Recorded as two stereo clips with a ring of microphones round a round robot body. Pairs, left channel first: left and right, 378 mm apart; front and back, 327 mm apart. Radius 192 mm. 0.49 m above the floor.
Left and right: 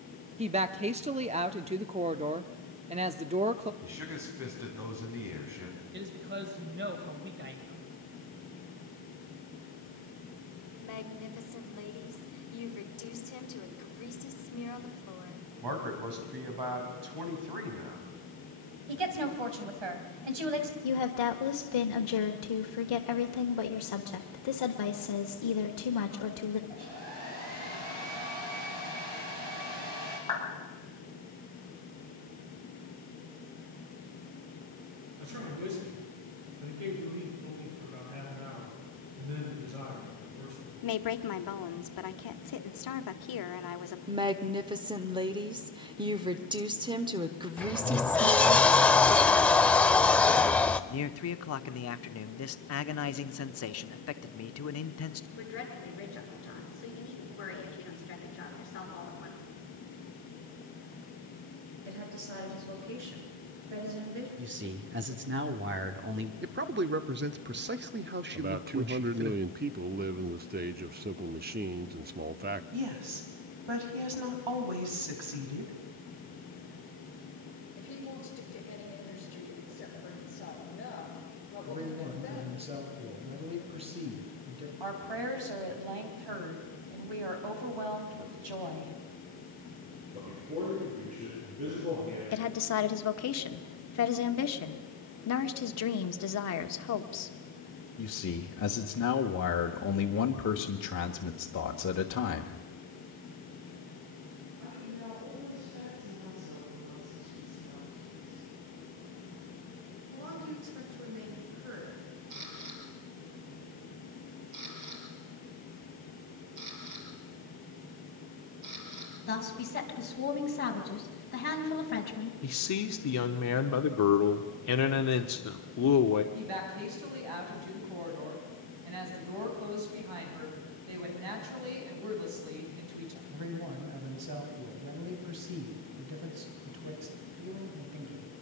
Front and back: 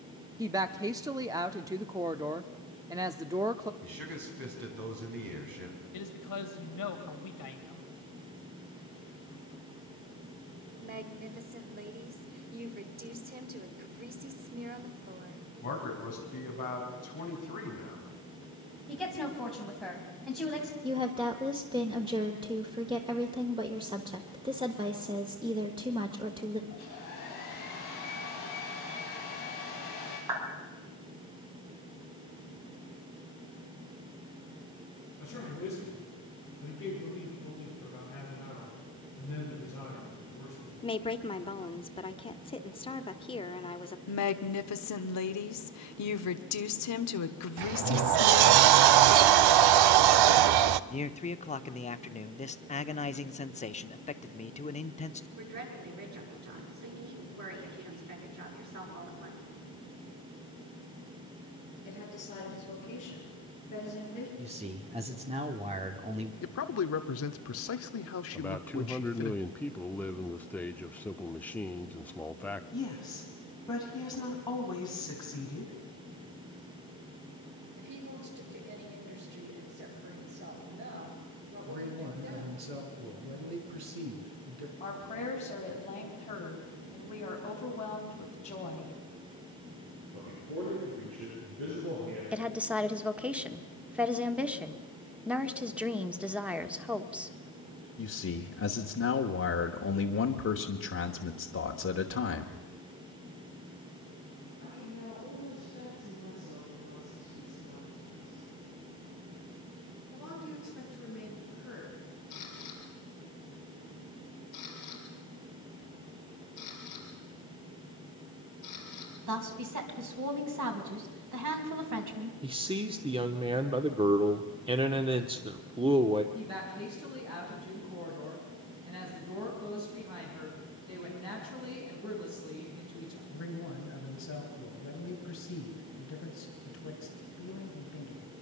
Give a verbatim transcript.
He backed hastily out into the corridor, and as the door closed... He shook his fist at those in the airship. It is because you know how weak I am. Magnificent ladies, you've reduced him to a greasy smear on the floor. Margaret must be about twenty-three now. He gets no fortune with her, and she will ex- You have doubtless been observed to forget everything but your subject. This advice says either too much or too little. May break my bones, but I can't sit and starve up here, and I was a... Magnificent ladies, you've reduced him to a greasy smear. Near three o'clock in the afternoon, this agonizing sensation affected me to an intense... We're dreadfully rich, Uncle John, so you needn't worry if you don't strike a job yourself all at once. It had decided his location. That is in... You see, as it's now wired, only... It probably represents precisely how she About two hundred million people live in the stage of simple machines and small factories. Yes, but he has not always succeeded. If he wants to pick any industry except for himself now, what will he do then? Himself will readily proceed. Our prayers are at length heard. We are overwhelmed with joy. It had decided his vocation, fed his ambition, nourished his dreams, desires, hopes. You see, as it's now wired, only one person transmits thoughts at a time. How long do you expect to remain heard? Thus beset with swarming savages, the handful of Frenchmen... He seized the young man by the girdle, and in an instant flew away. He backed hastily out into the corridor, and as the door closed behind her, they went naturally and wordlessly into each other. Every one of himself will readily perceive the difference betwixt feeling and thinking.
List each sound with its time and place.
0.4 s a woman speaking: 125° right, 0.8 m
3.8 s a man speaking: 175° right, 4 m
5.9 s a man speaking: 30° right, 2.5 m
10.8 s a woman speaking: 120° left, 2.5 m
15.6 s a man speaking: 70° right, 4.5 m
18.9 s a woman speaking: 90° right, 3 m
20.8 s a woman speaking: 105° left, 1.5 m
26.7 s a hair dryer: 70° right, 5.5 m
30.3 s a clap: 170° left, 5 m
35.2 s a man speaking: 80° right, 10 m
40.8 s a woman speaking: 70° left, 1.5 m
44.1 s a woman speaking: 15° right, 1.2 m
47.6 s a sliding door: 175° left, 0.6 m
50.9 s a man speaking: 60° left, 1.1 m
55.4 s a woman speaking: 150° left, 7.5 m
61.9 s a woman speaking: 70° right, 6 m
64.4 s a man speaking: 125° right, 1.5 m
66.4 s a man speaking: 35° right, 1.0 m
68.3 s a man speaking: 80° right, 0.7 m
72.7 s a woman speaking: 80° right, 4 m
77.8 s a woman speaking: 150° left, 8.5 m
81.7 s a man speaking: 165° right, 4.5 m
84.8 s a woman speaking: 70° right, 4 m
90.1 s a man speaking: 160° right, 10 m
92.3 s a woman speaking: 95° left, 1.5 m
98.0 s a man speaking: 40° left, 1.3 m
104.6 s a woman speaking: 120° right, 7.5 m
110.1 s a woman speaking: 95° right, 7 m
112.3 s a camera shutter: 45° right, 4 m
119.3 s a woman speaking: 155° left, 3.5 m
122.4 s a man speaking: 110° left, 1.2 m
126.3 s a woman speaking: 105° right, 5 m
133.3 s a man speaking: 55° right, 3.5 m